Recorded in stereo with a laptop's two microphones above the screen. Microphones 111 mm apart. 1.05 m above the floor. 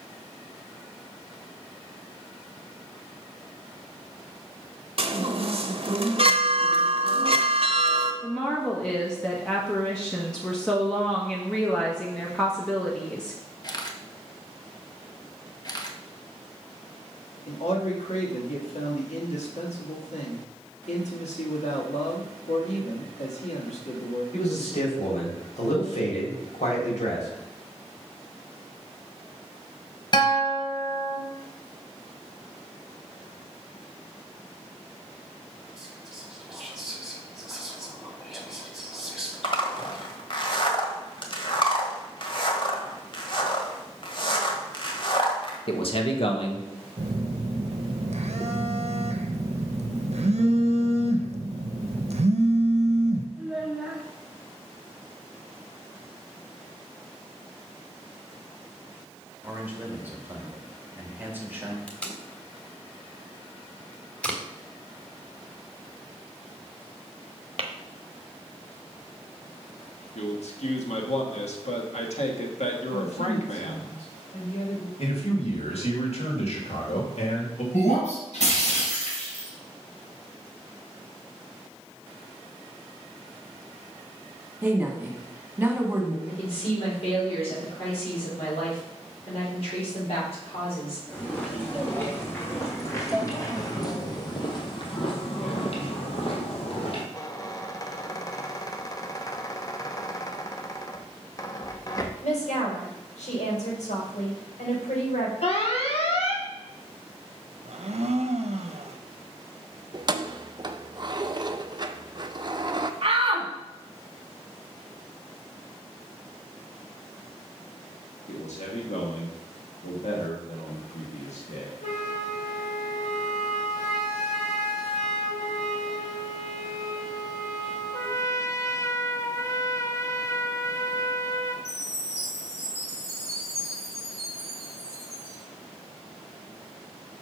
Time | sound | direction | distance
5.0 | a chime | 50° right (ahead or behind) | 0.8 m
8.2 | a woman speaking | 5° left (ahead or behind) | 1.4 m
13.6 | a camera shutter | 35° left (ahead or behind) | 1.2 m
17.5 | a man speaking | 80° left | 2 m
24.3 | a man speaking | 80° left | 3.5 m
30.1 | a guitar | 45° left (ahead or behind) | 1.8 m
35.8 | whispering | centre (ahead or behind) | 3 m
39.4 | a zipper | 45° left (ahead or behind) | 1.5 m
45.7 | a man speaking | 55° left (ahead or behind) | 1.3 m
47.0 | a phone buzzing | 70° right (ahead or behind) | 0.7 m
53.4 | a child speaking | 5° right (ahead or behind) | 1.4 m
59.4 | a man speaking | 15° right (ahead or behind) | 2.5 m
61.9 | tape being pulled | 10° left (ahead or behind) | 1.4 m
67.6 | tapping | 50° right (ahead or behind) | 1.1 m
70.2 | a man speaking | 75° left (ahead or behind) | 1.4 m
72.9 | a woman speaking | 75° left (ahead or behind) | 3 m
75.0 | a man speaking | 65° left (ahead or behind) | 2 m
77.7 | breaking glass | 80° left | 4.5 m
84.6 | a woman speaking | 15° right (ahead or behind) | 1.3 m
86.3 | a woman speaking | 60° left (ahead or behind) | 4 m
91.1 | footsteps | 15° left (ahead or behind) | 3.5 m
97.1 | a squeak | 30° left (ahead or behind) | 0.9 m
102.2 | a woman speaking | 85° left | 3.5 m
105.4 | an alarm | 60° left (ahead or behind) | 1.4 m
107.7 | a blender | 70° right (ahead or behind) | 0.7 m
109.9 | keys jangling | 40° right (ahead or behind) | 0.6 m
113.0 | a shout | 45° right (ahead or behind) | 1.5 m
118.3 | a man speaking | 80° left | 1.5 m
121.8 | a flute | 80° left | 3 m
127.9 | a trumpet | 25° left (ahead or behind) | 0.7 m
131.7 | a chime | 70° left (ahead or behind) | 4.5 m